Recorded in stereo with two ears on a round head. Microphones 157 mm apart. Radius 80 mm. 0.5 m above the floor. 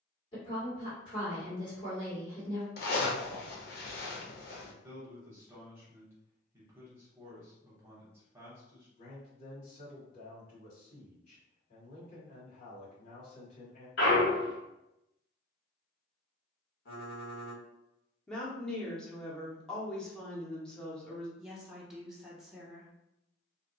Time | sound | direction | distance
0.3 | a woman speaking | 30° left (ahead or behind) | 1.7 m
2.8 | a zipper | 55° left (ahead or behind) | 0.7 m
4.8 | a man speaking | 15° right (ahead or behind) | 1.0 m
9.0 | a man speaking | 45° left (ahead or behind) | 1.7 m
14.0 | a clunk | 85° left | 1.6 m
16.9 | typing on a keyboard | 60° left (ahead or behind) | 1.4 m
18.3 | a woman speaking | 5° left (ahead or behind) | 0.8 m
21.4 | a woman speaking | 5° right (ahead or behind) | 1.1 m